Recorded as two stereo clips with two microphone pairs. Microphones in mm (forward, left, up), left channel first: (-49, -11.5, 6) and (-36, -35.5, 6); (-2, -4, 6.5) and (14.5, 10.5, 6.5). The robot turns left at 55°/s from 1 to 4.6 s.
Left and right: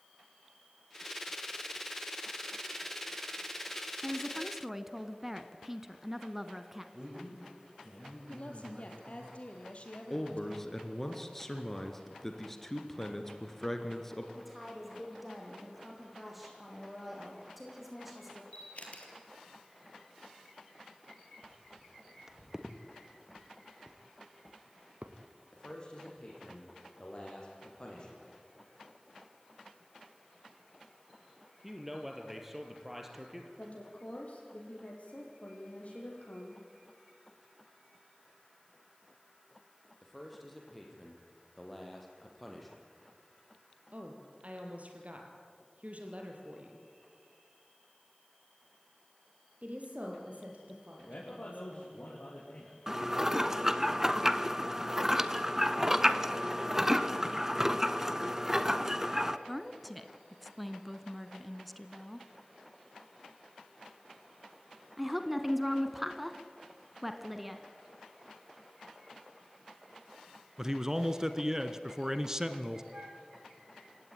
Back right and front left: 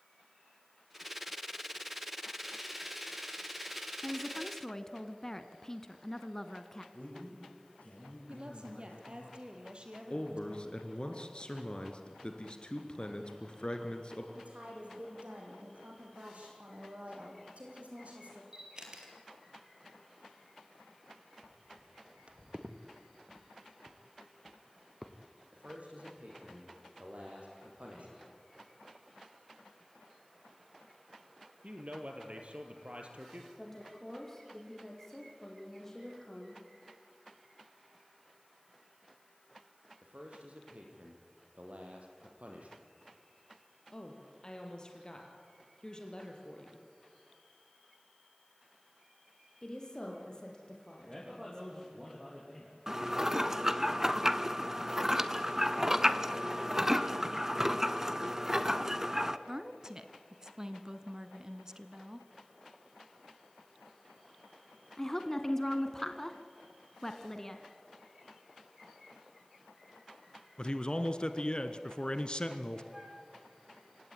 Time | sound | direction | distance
4.0 | a woman speaking | 95° right | 1.1 m
6.9 | a man speaking | 115° right | 8 m
8.3 | a woman speaking | 85° left | 3.5 m
10.1 | a man speaking | 170° right | 2 m
14.3 | a woman speaking | 25° left | 6.5 m
18.5 | a camera shutter | 95° left | 4 m
21.4 | footsteps | 20° left | 3 m
25.5 | a man speaking | 60° left | 7.5 m
31.6 | a man speaking | 20° left | 3 m
33.6 | a woman speaking | 145° left | 7 m
40.0 | a man speaking | 30° left | 4.5 m
43.9 | a woman speaking | 85° right | 4 m
49.6 | a woman speaking | 80° right | 5 m
51.1 | a man speaking | 130° left | 5 m
52.9 | dishes clattering | 5° right | 0.8 m
59.5 | a woman speaking | 30° left | 1.2 m
65.0 | a woman speaking | 145° right | 1.0 m
70.6 | a man speaking | 125° right | 1.4 m
72.9 | a flute | 35° right | 4 m